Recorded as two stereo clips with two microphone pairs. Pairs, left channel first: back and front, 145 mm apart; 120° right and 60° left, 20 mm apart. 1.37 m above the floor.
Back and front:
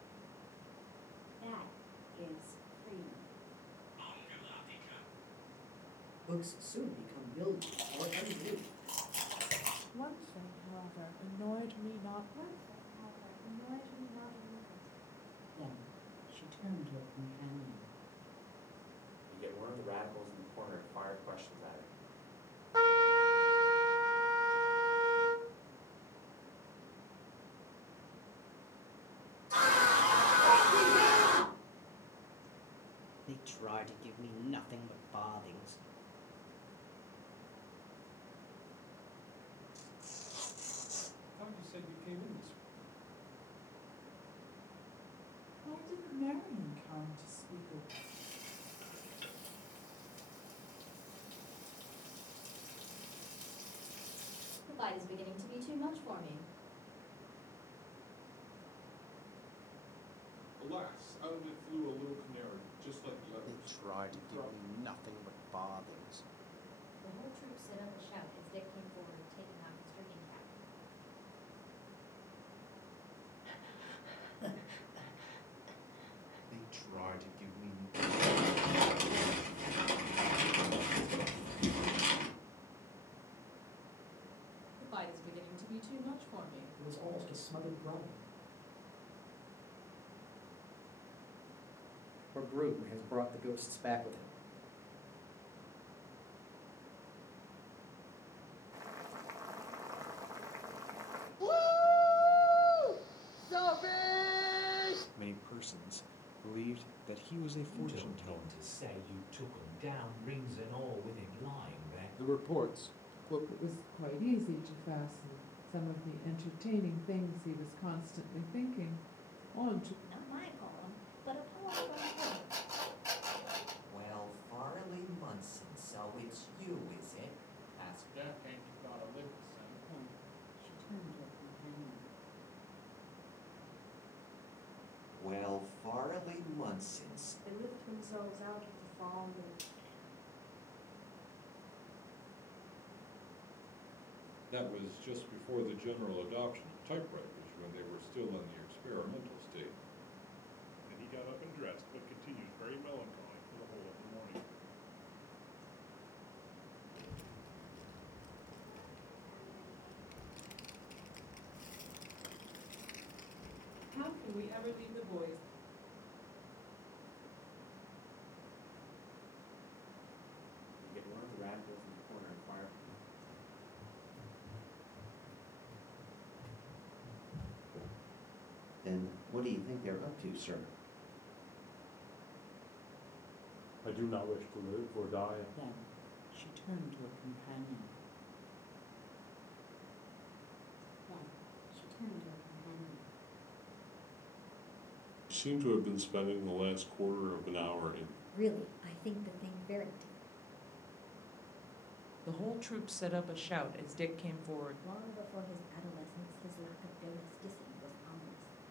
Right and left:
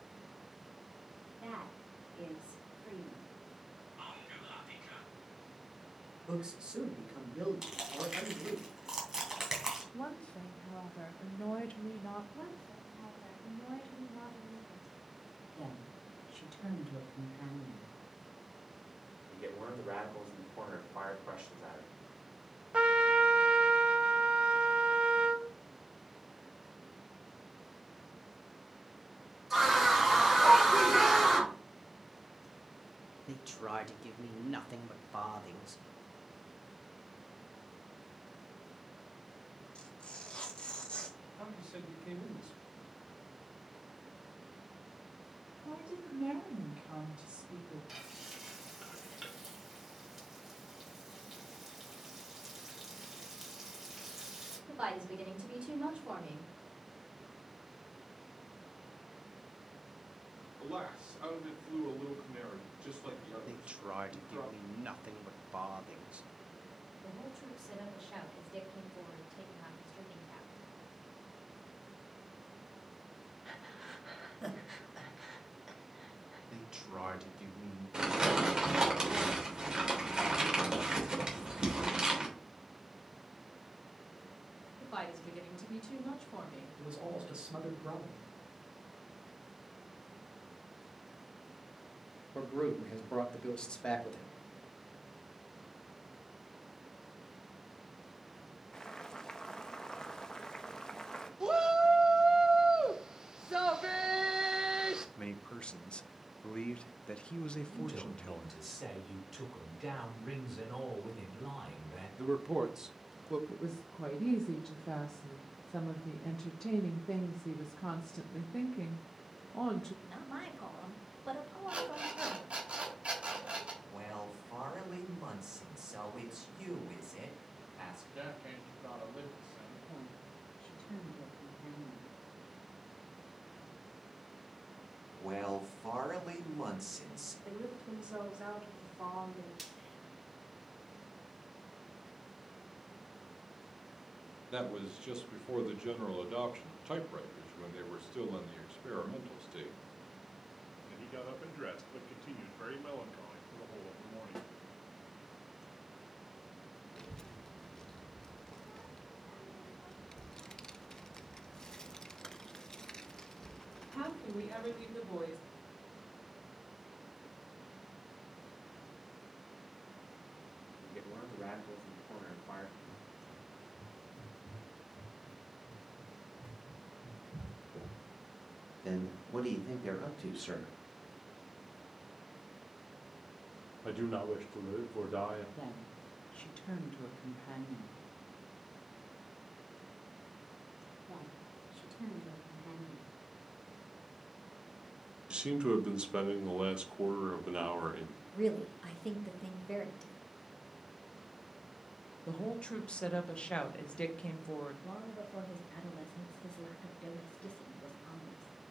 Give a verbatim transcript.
That is freedom. Books soon become millions or every week. One thing, however, annoyed me not one thing, however, annoyed me not a little. Then she turned to a companion. You get one of the radicals in the corner to fire questions at her. They try to give me nothing but farthings. I thought you said you came in this way. Why didn't Merriman come to speak with us? The fight is beginning to be too much for me. Alas, out of it flew a little canary, just like the others. They tried to give me nothing but farthings. The whole troop set up a shout as Dick came forward, taking off his drinking cap. They tried to give me... The fight is beginning to be too much for me. It was almost a smothered groan. Or Gruden has brought the ghosts back with him. Woo! Selfish! Many persons believed that he was a fortune teller. To say you took him down, rings and all, with him lying there. The reports. Quote, it was quite easy to fasten some of the entertaining things he was constantly thinking onto. Not my poem, but a poem from him. Well, Farley Munson, so it's you, is it? Asked that man you thought I lived the same point. She turned to her companion. Well, Farley Munson's. They lift themselves out of the fog and... That was just before the general adoption of typewriters, when they were still in the experimental stage. And he got up and dressed, but continued very melancholy for the whole of the morning. How can we ever leave the boys? You get one of the radicals in the corner and fire. Then what do you think they're up to, sir? I do not wish to live or die. Then she turned to a companion. Then she turned to a companion. You seem to have been spending the last quarter of an hour in... Really, I think the thing very deep. The whole troop set up a shout as Dick came forward. Long before his adolescence, his lack of elasticity was ominous.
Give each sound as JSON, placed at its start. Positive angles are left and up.
{"t": 1.4, "sound": "a woman speaking", "azimuth_deg": 45, "distance_m": 3.0}
{"t": 4.0, "sound": "whispering", "azimuth_deg": 20, "distance_m": 4.0}
{"t": 6.2, "sound": "a man speaking", "azimuth_deg": 20, "distance_m": 2.5}
{"t": 7.6, "sound": "crushing", "azimuth_deg": 0, "distance_m": 3.0}
{"t": 9.9, "sound": "a woman speaking", "azimuth_deg": -125, "distance_m": 1.1}
{"t": 12.3, "sound": "a woman speaking", "azimuth_deg": -60, "distance_m": 1.9}
{"t": 15.6, "sound": "a woman speaking", "azimuth_deg": -25, "distance_m": 2.0}
{"t": 19.3, "sound": "a man speaking", "azimuth_deg": 40, "distance_m": 4.0}
{"t": 22.7, "sound": "a trumpet", "azimuth_deg": 60, "distance_m": 0.8}
{"t": 29.5, "sound": "a scream", "azimuth_deg": -20, "distance_m": 4.0}
{"t": 33.3, "sound": "a man speaking", "azimuth_deg": 145, "distance_m": 0.8}
{"t": 39.8, "sound": "tearing paper", "azimuth_deg": -140, "distance_m": 2.0}
{"t": 41.4, "sound": "a man speaking", "azimuth_deg": 20, "distance_m": 3.0}
{"t": 45.6, "sound": "a woman speaking", "azimuth_deg": 75, "distance_m": 1.9}
{"t": 47.9, "sound": "frying", "azimuth_deg": -10, "distance_m": 3.5}
{"t": 54.7, "sound": "a woman speaking", "azimuth_deg": 40, "distance_m": 4.0}
{"t": 60.6, "sound": "a man speaking", "azimuth_deg": 30, "distance_m": 3.5}
{"t": 63.5, "sound": "a man speaking", "azimuth_deg": 60, "distance_m": 0.7}
{"t": 67.0, "sound": "a woman speaking", "azimuth_deg": 120, "distance_m": 2.5}
{"t": 73.5, "sound": "breathing", "azimuth_deg": 145, "distance_m": 2.0}
{"t": 76.5, "sound": "a man speaking", "azimuth_deg": 5, "distance_m": 1.7}
{"t": 77.9, "sound": "crumpling", "azimuth_deg": 15, "distance_m": 3.0}
{"t": 84.8, "sound": "a woman speaking", "azimuth_deg": -55, "distance_m": 2.0}
{"t": 86.8, "sound": "a man speaking", "azimuth_deg": 30, "distance_m": 4.0}
{"t": 92.3, "sound": "a man speaking", "azimuth_deg": -75, "distance_m": 1.4}
{"t": 98.7, "sound": "boiling", "azimuth_deg": -65, "distance_m": 0.9}
{"t": 101.4, "sound": "a shout", "azimuth_deg": 115, "distance_m": 0.7}
{"t": 105.2, "sound": "a man speaking", "azimuth_deg": -140, "distance_m": 0.6}
{"t": 107.7, "sound": "a man speaking", "azimuth_deg": -20, "distance_m": 4.5}
{"t": 112.2, "sound": "a man speaking", "azimuth_deg": 125, "distance_m": 1.0}
{"t": 113.5, "sound": "a woman speaking", "azimuth_deg": 170, "distance_m": 0.9}
{"t": 120.0, "sound": "a woman speaking", "azimuth_deg": 150, "distance_m": 1.5}
{"t": 121.7, "sound": "an alarm clock", "azimuth_deg": 65, "distance_m": 3.0}
{"t": 123.8, "sound": "a man speaking", "azimuth_deg": 125, "distance_m": 2.5}
{"t": 128.1, "sound": "a man speaking", "azimuth_deg": 20, "distance_m": 3.0}
{"t": 129.9, "sound": "a woman speaking", "azimuth_deg": -150, "distance_m": 1.8}
{"t": 135.1, "sound": "a man speaking", "azimuth_deg": 140, "distance_m": 1.8}
{"t": 137.4, "sound": "a woman speaking", "azimuth_deg": 30, "distance_m": 3.0}
{"t": 139.6, "sound": "frying", "azimuth_deg": 150, "distance_m": 1.8}
{"t": 144.5, "sound": "a man speaking", "azimuth_deg": 10, "distance_m": 1.2}
{"t": 150.9, "sound": "a man speaking", "azimuth_deg": 180, "distance_m": 1.3}
{"t": 154.3, "sound": "a snare drum", "azimuth_deg": -35, "distance_m": 1.1}
{"t": 157.0, "sound": "a child speaking", "azimuth_deg": -175, "distance_m": 0.6}
{"t": 163.9, "sound": "a woman speaking", "azimuth_deg": -5, "distance_m": 3.5}
{"t": 170.8, "sound": "a man speaking", "azimuth_deg": -165, "distance_m": 1.8}
{"t": 172.9, "sound": "a cupboard door", "azimuth_deg": 85, "distance_m": 2.5}
{"t": 178.8, "sound": "a man speaking", "azimuth_deg": -25, "distance_m": 1.5}
{"t": 183.8, "sound": "a man speaking", "azimuth_deg": 120, "distance_m": 1.0}
{"t": 185.6, "sound": "a woman speaking", "azimuth_deg": -145, "distance_m": 1.1}
{"t": 191.1, "sound": "a woman speaking", "azimuth_deg": 125, "distance_m": 2.0}
{"t": 195.3, "sound": "a man speaking", "azimuth_deg": 30, "distance_m": 1.1}
{"t": 198.3, "sound": "a woman speaking", "azimuth_deg": 170, "distance_m": 1.5}
{"t": 202.3, "sound": "a woman speaking", "azimuth_deg": -85, "distance_m": 1.2}
{"t": 204.8, "sound": "a woman speaking", "azimuth_deg": -110, "distance_m": 1.3}